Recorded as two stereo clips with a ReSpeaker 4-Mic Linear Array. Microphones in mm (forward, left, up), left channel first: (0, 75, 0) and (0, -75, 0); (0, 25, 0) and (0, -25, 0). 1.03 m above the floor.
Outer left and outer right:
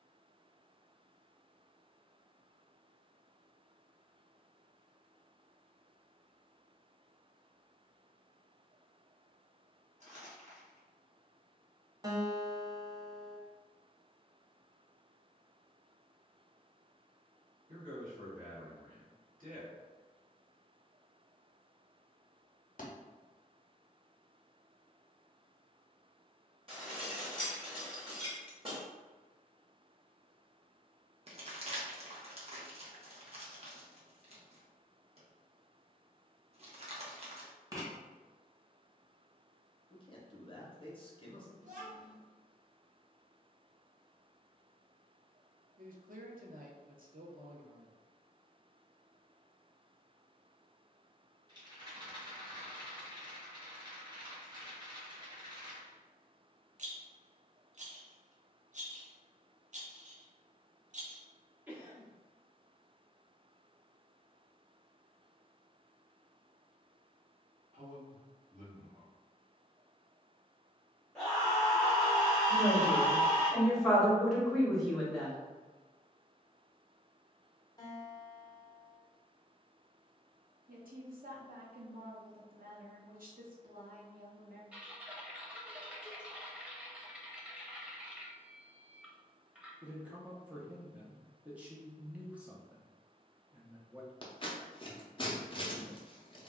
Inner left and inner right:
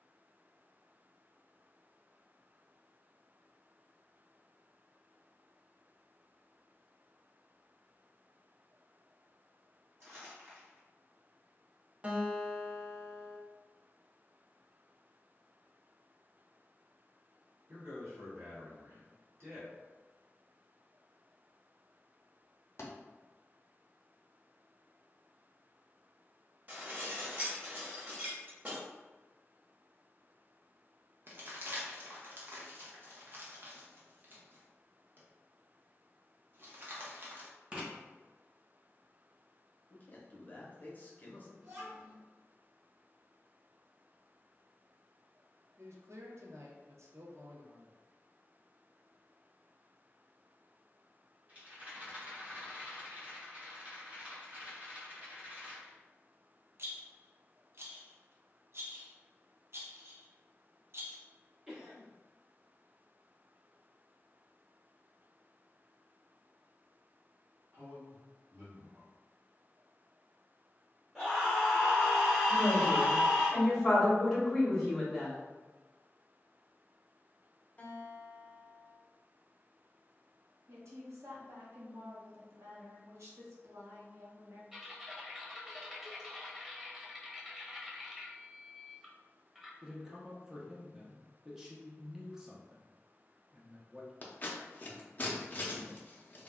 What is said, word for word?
Here goes for a battering ram. Dip. We can't do that. They'd skim us. It is clearing tonight, but snow blowing harder. Helen Lindmar. No, dear. And your father would agree with you in that. Yetive sat back and marveled at the manner in which this blind young American... It had come up for him then that she knew something, and what...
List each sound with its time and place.
10.0 s crumpling: 50° right (ahead or behind), 1.3 m
12.0 s a guitar: 25° right (ahead or behind), 0.5 m
17.7 s a man speaking: 60° right (ahead or behind), 1.6 m
22.8 s a thud: 60° left (ahead or behind), 0.7 m
26.7 s dishes clattering: 35° right (ahead or behind), 0.9 m
31.3 s crumpling: 45° right (ahead or behind), 0.7 m
37.7 s writing: 25° right (ahead or behind), 0.9 m
39.9 s a man speaking: 35° left (ahead or behind), 0.7 m
41.6 s a child speaking: 55° right (ahead or behind), 1.0 m
45.8 s a man speaking: 65° right (ahead or behind), 0.6 m
51.5 s a rattle: 30° right (ahead or behind), 1.0 m
56.8 s a rattle: 55° right (ahead or behind), 0.6 m
61.7 s a cough: 10° right (ahead or behind), 1.0 m
67.7 s a man speaking: 55° right (ahead or behind), 1.4 m
71.2 s a scream: 5° left (ahead or behind), 0.8 m
72.5 s a woman speaking: centre (ahead or behind), 1.1 m
77.8 s a guitar: 25° left (ahead or behind), 0.7 m
80.7 s a woman speaking: 65° right (ahead or behind), 0.9 m
84.7 s typing on a keyboard: 5° right (ahead or behind), 0.5 m
89.8 s a man speaking: 10° right (ahead or behind), 0.6 m
94.2 s scissors: 35° left (ahead or behind), 0.6 m